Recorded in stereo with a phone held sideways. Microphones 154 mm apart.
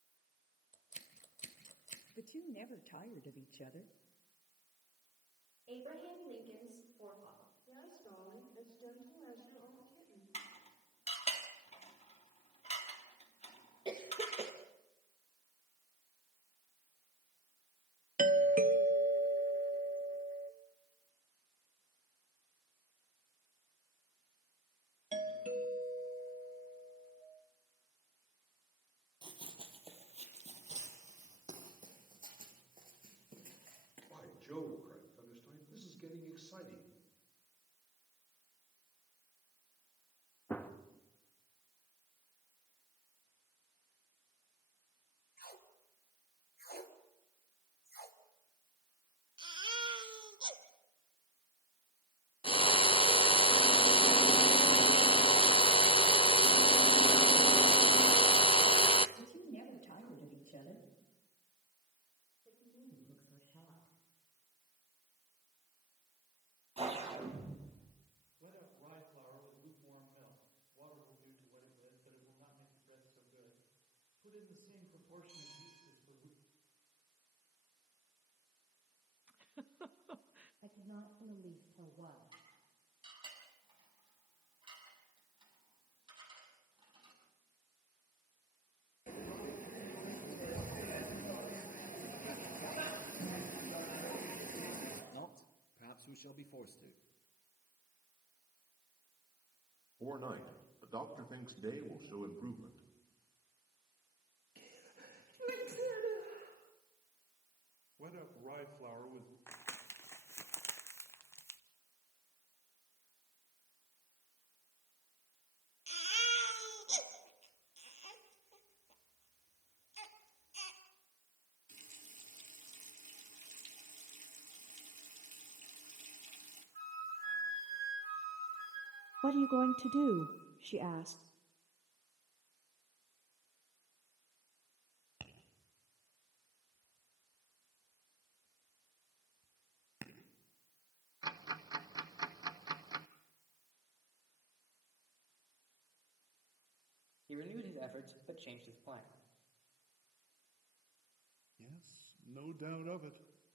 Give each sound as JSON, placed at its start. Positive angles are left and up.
{"t": 0.7, "sound": "scissors", "side_deg": 55, "distance_m": 2.5}
{"t": 2.2, "sound": "a woman speaking", "side_deg": 65, "distance_m": 1.1}
{"t": 5.7, "sound": "a woman speaking", "side_deg": -50, "distance_m": 5.5}
{"t": 7.7, "sound": "a woman speaking", "side_deg": 30, "distance_m": 8.0}
{"t": 10.3, "sound": "dishes clattering", "side_deg": 45, "distance_m": 3.0}
{"t": 13.8, "sound": "a cough", "side_deg": -30, "distance_m": 1.8}
{"t": 18.2, "sound": "a doorbell", "side_deg": -60, "distance_m": 1.0}
{"t": 25.1, "sound": "a doorbell", "side_deg": -55, "distance_m": 3.0}
{"t": 29.2, "sound": "running footsteps", "side_deg": -30, "distance_m": 2.5}
{"t": 34.1, "sound": "a man speaking", "side_deg": -5, "distance_m": 7.5}
{"t": 40.5, "sound": "a gunshot", "side_deg": 15, "distance_m": 1.9}
{"t": 45.4, "sound": "tape being pulled", "side_deg": 80, "distance_m": 1.9}
{"t": 49.4, "sound": "a baby crying", "side_deg": -30, "distance_m": 1.6}
{"t": 52.4, "sound": "a drill", "side_deg": 40, "distance_m": 0.7}
{"t": 59.2, "sound": "a woman speaking", "side_deg": 60, "distance_m": 8.0}
{"t": 62.5, "sound": "a woman speaking", "side_deg": 15, "distance_m": 6.5}
{"t": 66.8, "sound": "a whoosh", "side_deg": -40, "distance_m": 5.0}
{"t": 68.4, "sound": "a man speaking", "side_deg": -60, "distance_m": 7.0}
{"t": 75.3, "sound": "a bell", "side_deg": 45, "distance_m": 4.0}
{"t": 79.3, "sound": "a giggle", "side_deg": -10, "distance_m": 0.9}
{"t": 80.6, "sound": "a woman speaking", "side_deg": -65, "distance_m": 2.0}
{"t": 82.3, "sound": "dishes clattering", "side_deg": -35, "distance_m": 8.0}
{"t": 89.1, "sound": "frying", "side_deg": 60, "distance_m": 4.0}
{"t": 95.1, "sound": "a man speaking", "side_deg": 80, "distance_m": 1.6}
{"t": 100.0, "sound": "a man speaking", "side_deg": -30, "distance_m": 3.0}
{"t": 104.5, "sound": "a sneeze", "side_deg": -80, "distance_m": 2.5}
{"t": 108.0, "sound": "a man speaking", "side_deg": -85, "distance_m": 2.5}
{"t": 109.5, "sound": "crumpling", "side_deg": 15, "distance_m": 0.9}
{"t": 115.9, "sound": "a baby crying", "side_deg": 45, "distance_m": 2.0}
{"t": 121.7, "sound": "a running tap", "side_deg": -55, "distance_m": 2.5}
{"t": 126.8, "sound": "a flute", "side_deg": -80, "distance_m": 7.5}
{"t": 129.2, "sound": "a woman speaking", "side_deg": -45, "distance_m": 0.6}
{"t": 135.2, "sound": "tapping", "side_deg": -15, "distance_m": 2.0}
{"t": 141.2, "sound": "ticking", "side_deg": -25, "distance_m": 0.7}
{"t": 147.3, "sound": "a man speaking", "side_deg": -40, "distance_m": 2.5}
{"t": 151.6, "sound": "a man speaking", "side_deg": -60, "distance_m": 1.3}